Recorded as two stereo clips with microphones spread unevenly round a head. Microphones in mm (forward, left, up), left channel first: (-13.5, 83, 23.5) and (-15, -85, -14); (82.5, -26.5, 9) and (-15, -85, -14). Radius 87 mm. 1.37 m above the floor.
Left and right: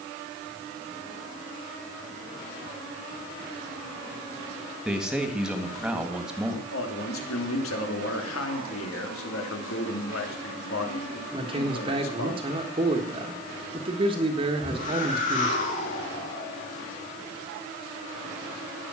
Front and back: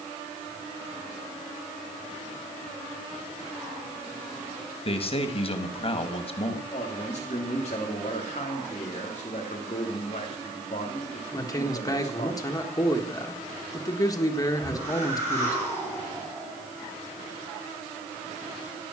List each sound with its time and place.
4.8 s a man speaking: 5° right, 2 m
6.7 s a man speaking: 85° left, 3 m
11.3 s a man speaking: 25° right, 1.6 m
14.6 s a whoosh: 135° left, 4.5 m